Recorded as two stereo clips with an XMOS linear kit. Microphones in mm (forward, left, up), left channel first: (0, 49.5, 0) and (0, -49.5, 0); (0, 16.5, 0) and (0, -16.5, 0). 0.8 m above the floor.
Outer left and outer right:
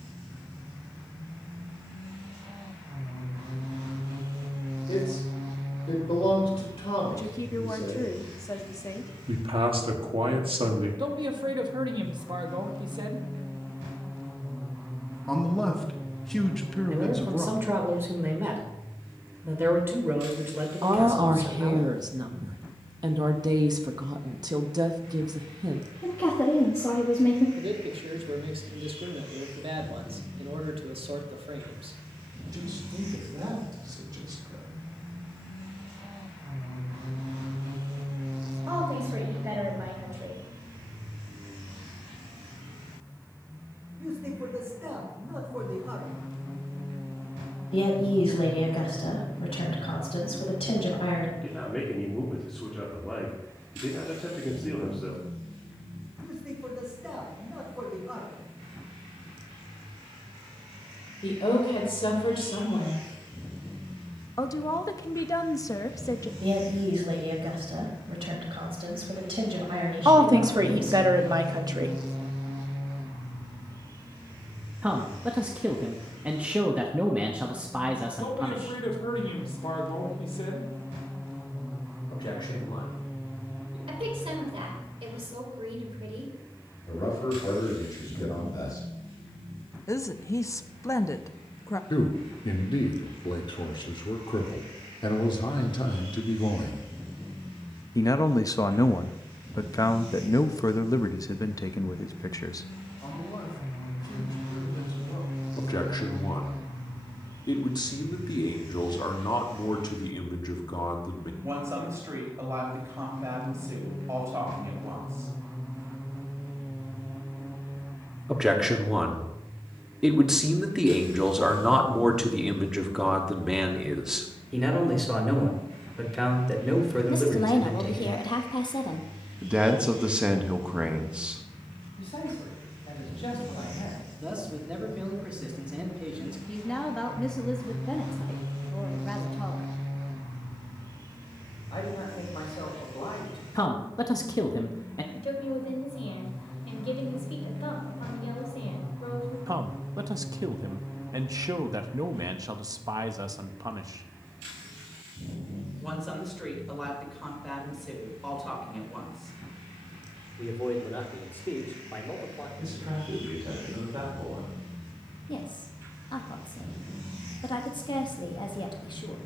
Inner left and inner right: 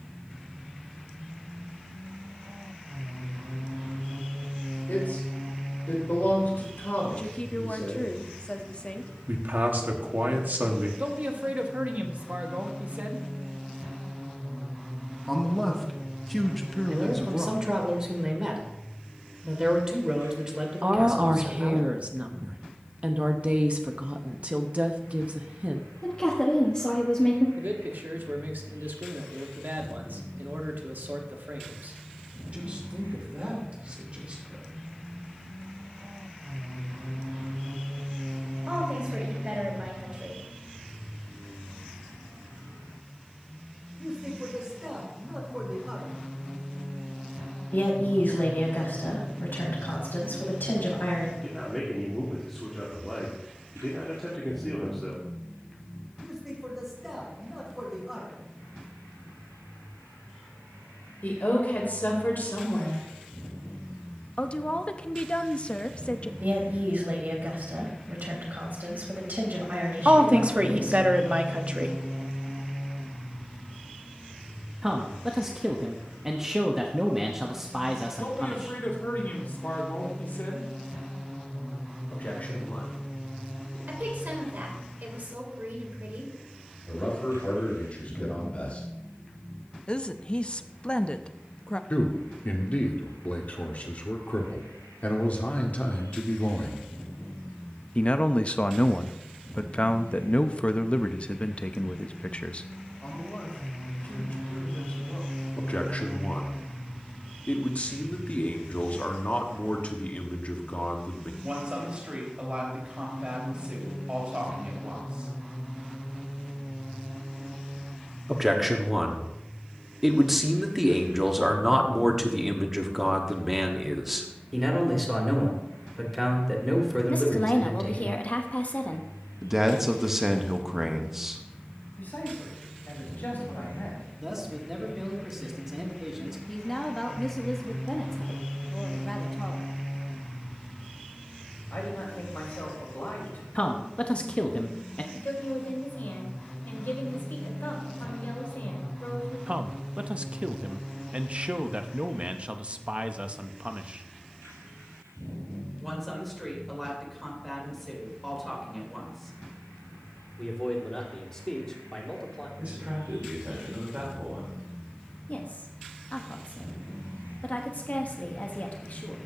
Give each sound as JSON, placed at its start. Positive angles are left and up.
{"t": 4.9, "sound": "a man speaking", "side_deg": 75, "distance_m": 4.0}
{"t": 7.1, "sound": "a woman speaking", "side_deg": 35, "distance_m": 1.0}
{"t": 9.3, "sound": "a man speaking", "side_deg": -65, "distance_m": 1.5}
{"t": 11.0, "sound": "a man speaking", "side_deg": -45, "distance_m": 1.3}
{"t": 15.3, "sound": "a man speaking", "side_deg": 5, "distance_m": 1.1}
{"t": 16.9, "sound": "a man speaking", "side_deg": -25, "distance_m": 2.0}
{"t": 20.8, "sound": "a woman speaking", "side_deg": -40, "distance_m": 0.9}
{"t": 26.0, "sound": "a woman speaking", "side_deg": 30, "distance_m": 1.2}
{"t": 27.6, "sound": "a man speaking", "side_deg": -65, "distance_m": 1.3}
{"t": 32.5, "sound": "a man speaking", "side_deg": -40, "distance_m": 3.0}
{"t": 38.7, "sound": "a woman speaking", "side_deg": -35, "distance_m": 3.0}
{"t": 44.0, "sound": "a man speaking", "side_deg": -25, "distance_m": 3.0}
{"t": 47.7, "sound": "a woman speaking", "side_deg": 80, "distance_m": 5.0}
{"t": 51.4, "sound": "a man speaking", "side_deg": 5, "distance_m": 1.7}
{"t": 56.2, "sound": "a man speaking", "side_deg": -10, "distance_m": 4.5}
{"t": 61.2, "sound": "a woman speaking", "side_deg": 65, "distance_m": 3.0}
{"t": 64.4, "sound": "a woman speaking", "side_deg": 35, "distance_m": 0.6}
{"t": 66.4, "sound": "a woman speaking", "side_deg": -65, "distance_m": 3.5}
{"t": 70.0, "sound": "a woman speaking", "side_deg": -40, "distance_m": 1.0}
{"t": 74.8, "sound": "a man speaking", "side_deg": -15, "distance_m": 0.9}
{"t": 78.2, "sound": "a man speaking", "side_deg": 65, "distance_m": 2.0}
{"t": 82.1, "sound": "a man speaking", "side_deg": 55, "distance_m": 5.5}
{"t": 83.9, "sound": "a woman speaking", "side_deg": -70, "distance_m": 3.0}
{"t": 86.9, "sound": "a man speaking", "side_deg": 40, "distance_m": 4.5}
{"t": 89.9, "sound": "a woman speaking", "side_deg": 30, "distance_m": 0.5}
{"t": 91.9, "sound": "a man speaking", "side_deg": 50, "distance_m": 1.5}
{"t": 98.0, "sound": "a man speaking", "side_deg": 35, "distance_m": 0.6}
{"t": 103.0, "sound": "a man speaking", "side_deg": 45, "distance_m": 3.0}
{"t": 105.6, "sound": "a man speaking", "side_deg": 45, "distance_m": 1.3}
{"t": 111.4, "sound": "a woman speaking", "side_deg": -35, "distance_m": 3.0}
{"t": 118.3, "sound": "a man speaking", "side_deg": -5, "distance_m": 1.4}
{"t": 124.5, "sound": "a man speaking", "side_deg": 0, "distance_m": 2.0}
{"t": 127.1, "sound": "a woman speaking", "side_deg": 45, "distance_m": 0.9}
{"t": 129.4, "sound": "a man speaking", "side_deg": -10, "distance_m": 0.9}
{"t": 132.0, "sound": "a man speaking", "side_deg": 80, "distance_m": 6.0}
{"t": 134.2, "sound": "a man speaking", "side_deg": -10, "distance_m": 2.0}
{"t": 136.5, "sound": "a woman speaking", "side_deg": 10, "distance_m": 0.8}
{"t": 141.7, "sound": "a man speaking", "side_deg": 60, "distance_m": 4.0}
{"t": 143.6, "sound": "a man speaking", "side_deg": 35, "distance_m": 0.9}
{"t": 145.1, "sound": "a woman speaking", "side_deg": 80, "distance_m": 2.5}
{"t": 149.5, "sound": "a man speaking", "side_deg": -35, "distance_m": 0.6}
{"t": 155.8, "sound": "a woman speaking", "side_deg": 0, "distance_m": 3.0}
{"t": 160.4, "sound": "a man speaking", "side_deg": 20, "distance_m": 2.0}
{"t": 162.6, "sound": "a man speaking", "side_deg": -50, "distance_m": 3.0}
{"t": 165.3, "sound": "a woman speaking", "side_deg": 50, "distance_m": 1.1}